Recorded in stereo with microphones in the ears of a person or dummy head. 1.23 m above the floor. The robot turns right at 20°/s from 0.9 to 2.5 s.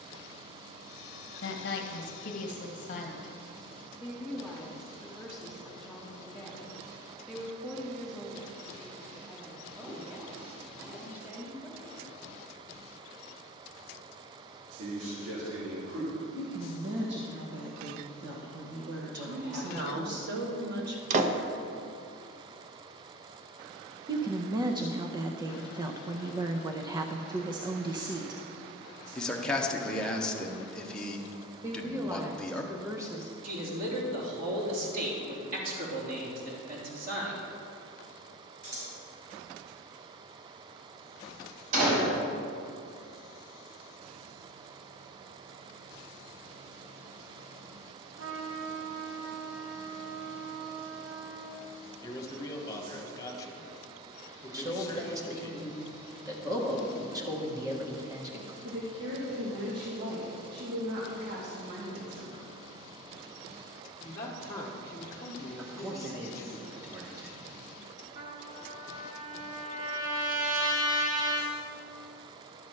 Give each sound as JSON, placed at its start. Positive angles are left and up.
{"t": 1.4, "sound": "a woman speaking", "side_deg": 60, "distance_m": 1.3}
{"t": 4.0, "sound": "a woman speaking", "side_deg": 0, "distance_m": 2.5}
{"t": 9.8, "sound": "a woman speaking", "side_deg": -10, "distance_m": 2.0}
{"t": 14.8, "sound": "a man speaking", "side_deg": -85, "distance_m": 3.0}
{"t": 16.4, "sound": "a woman speaking", "side_deg": -65, "distance_m": 1.2}
{"t": 19.0, "sound": "a woman speaking", "side_deg": -60, "distance_m": 1.6}
{"t": 21.1, "sound": "a door slam", "side_deg": -45, "distance_m": 0.7}
{"t": 24.1, "sound": "a woman speaking", "side_deg": -20, "distance_m": 0.5}
{"t": 29.1, "sound": "a man speaking", "side_deg": 0, "distance_m": 0.9}
{"t": 31.6, "sound": "a woman speaking", "side_deg": -15, "distance_m": 1.1}
{"t": 33.4, "sound": "a man speaking", "side_deg": -55, "distance_m": 3.0}
{"t": 38.6, "sound": "scissors", "side_deg": -65, "distance_m": 3.5}
{"t": 41.7, "sound": "a gunshot", "side_deg": -50, "distance_m": 3.0}
{"t": 48.2, "sound": "a trumpet", "side_deg": -80, "distance_m": 1.2}
{"t": 52.0, "sound": "a man speaking", "side_deg": 15, "distance_m": 1.3}
{"t": 54.5, "sound": "a man speaking", "side_deg": -25, "distance_m": 1.5}
{"t": 58.6, "sound": "a woman speaking", "side_deg": -65, "distance_m": 1.9}
{"t": 64.0, "sound": "a man speaking", "side_deg": 15, "distance_m": 0.9}
{"t": 65.6, "sound": "a man speaking", "side_deg": -15, "distance_m": 0.9}
{"t": 68.2, "sound": "a trumpet", "side_deg": -40, "distance_m": 1.4}